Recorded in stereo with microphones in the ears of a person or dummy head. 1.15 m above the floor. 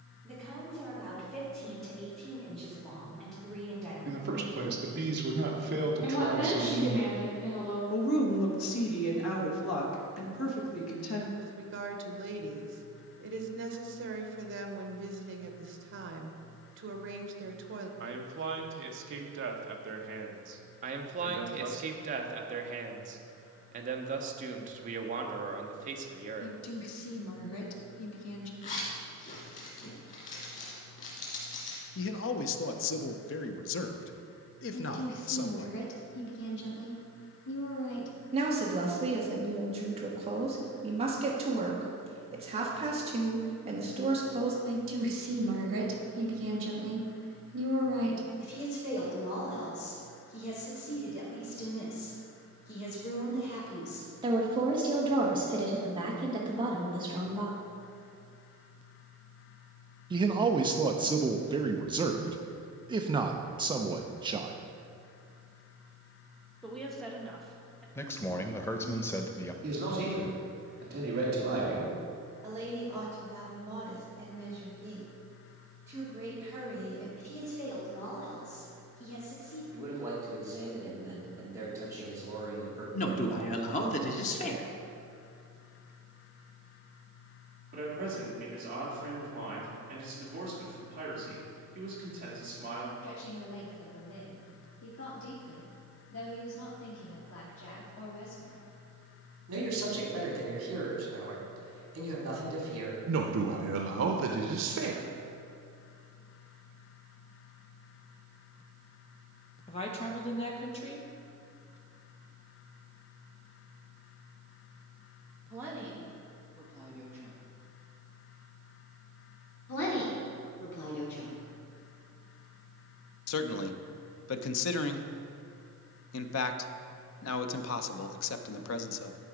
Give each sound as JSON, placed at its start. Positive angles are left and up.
{"t": 0.2, "sound": "a woman speaking", "side_deg": 0, "distance_m": 3.0}
{"t": 4.0, "sound": "a man speaking", "side_deg": -50, "distance_m": 1.2}
{"t": 6.0, "sound": "a woman speaking", "side_deg": 45, "distance_m": 2.5}
{"t": 7.9, "sound": "a woman speaking", "side_deg": 75, "distance_m": 1.1}
{"t": 11.4, "sound": "a woman speaking", "side_deg": -60, "distance_m": 1.0}
{"t": 18.0, "sound": "a man speaking", "side_deg": -60, "distance_m": 0.8}
{"t": 20.8, "sound": "a man speaking", "side_deg": -35, "distance_m": 0.7}
{"t": 26.4, "sound": "a woman speaking", "side_deg": 80, "distance_m": 1.4}
{"t": 28.6, "sound": "a zipper", "side_deg": 40, "distance_m": 1.9}
{"t": 31.9, "sound": "a man speaking", "side_deg": 60, "distance_m": 0.6}
{"t": 34.7, "sound": "a woman speaking", "side_deg": 65, "distance_m": 1.4}
{"t": 38.3, "sound": "a woman speaking", "side_deg": -25, "distance_m": 1.3}
{"t": 44.6, "sound": "a woman speaking", "side_deg": -65, "distance_m": 2.0}
{"t": 48.4, "sound": "a woman speaking", "side_deg": 50, "distance_m": 2.5}
{"t": 54.2, "sound": "a woman speaking", "side_deg": -25, "distance_m": 1.3}
{"t": 60.1, "sound": "a man speaking", "side_deg": -25, "distance_m": 0.6}
{"t": 66.6, "sound": "a woman speaking", "side_deg": 5, "distance_m": 0.9}
{"t": 68.0, "sound": "a man speaking", "side_deg": 15, "distance_m": 0.6}
{"t": 69.6, "sound": "a man speaking", "side_deg": -45, "distance_m": 1.7}
{"t": 72.4, "sound": "a woman speaking", "side_deg": -10, "distance_m": 2.5}
{"t": 77.2, "sound": "a woman speaking", "side_deg": 35, "distance_m": 1.9}
{"t": 79.7, "sound": "a man speaking", "side_deg": -15, "distance_m": 2.0}
{"t": 82.9, "sound": "a man speaking", "side_deg": 40, "distance_m": 0.8}
{"t": 87.7, "sound": "a man speaking", "side_deg": -40, "distance_m": 2.5}
{"t": 93.0, "sound": "a woman speaking", "side_deg": 75, "distance_m": 1.5}
{"t": 99.5, "sound": "a man speaking", "side_deg": -75, "distance_m": 2.5}
{"t": 103.1, "sound": "a man speaking", "side_deg": -75, "distance_m": 0.6}
{"t": 109.7, "sound": "a woman speaking", "side_deg": 30, "distance_m": 1.0}
{"t": 115.5, "sound": "a woman speaking", "side_deg": -15, "distance_m": 1.7}
{"t": 119.7, "sound": "a woman speaking", "side_deg": 60, "distance_m": 1.3}
{"t": 123.3, "sound": "a man speaking", "side_deg": 75, "distance_m": 0.5}